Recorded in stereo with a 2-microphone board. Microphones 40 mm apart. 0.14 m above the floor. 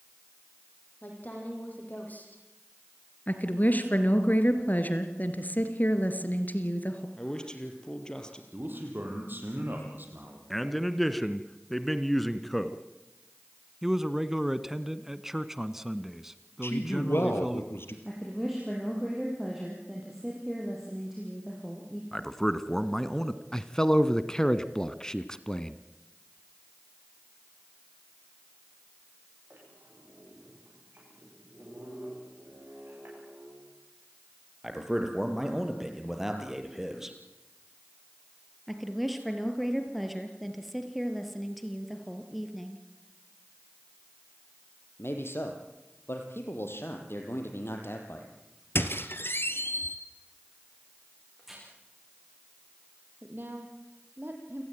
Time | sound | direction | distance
1.0 | a woman speaking | 40° left (ahead or behind) | 7 m
3.3 | a woman speaking | 40° left (ahead or behind) | 2.5 m
7.2 | a man speaking | 20° left (ahead or behind) | 3 m
8.5 | a man speaking | 50° right (ahead or behind) | 6.5 m
10.5 | a man speaking | centre (ahead or behind) | 1.3 m
13.8 | a man speaking | 10° right (ahead or behind) | 1.0 m
16.6 | a man speaking | 70° left (ahead or behind) | 3 m
18.1 | a woman speaking | 5° right (ahead or behind) | 5 m
22.1 | a man speaking | 10° left (ahead or behind) | 1.3 m
23.5 | a man speaking | 15° left (ahead or behind) | 1.0 m
29.5 | a squeak | 60° right (ahead or behind) | 10 m
34.6 | a man speaking | 10° right (ahead or behind) | 3.5 m
38.7 | a woman speaking | centre (ahead or behind) | 3 m
45.0 | a man speaking | 70° left (ahead or behind) | 4 m
48.8 | a squeak | 65° left (ahead or behind) | 1.6 m
51.4 | tearing paper | 5° right (ahead or behind) | 9 m
53.2 | a woman speaking | 55° right (ahead or behind) | 4.5 m